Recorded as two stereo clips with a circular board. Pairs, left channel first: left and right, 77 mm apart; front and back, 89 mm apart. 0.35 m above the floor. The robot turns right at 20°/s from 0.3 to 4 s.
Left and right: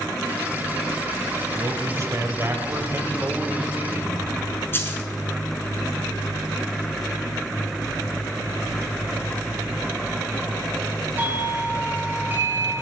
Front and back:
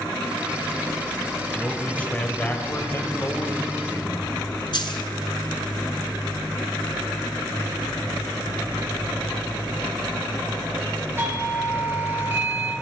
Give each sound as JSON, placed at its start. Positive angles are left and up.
{"t": 1.6, "sound": "a man speaking", "azimuth_deg": -75, "distance_m": 1.2}
{"t": 4.7, "sound": "a dropped coin", "azimuth_deg": 30, "distance_m": 1.3}
{"t": 11.2, "sound": "a doorbell", "azimuth_deg": -135, "distance_m": 2.5}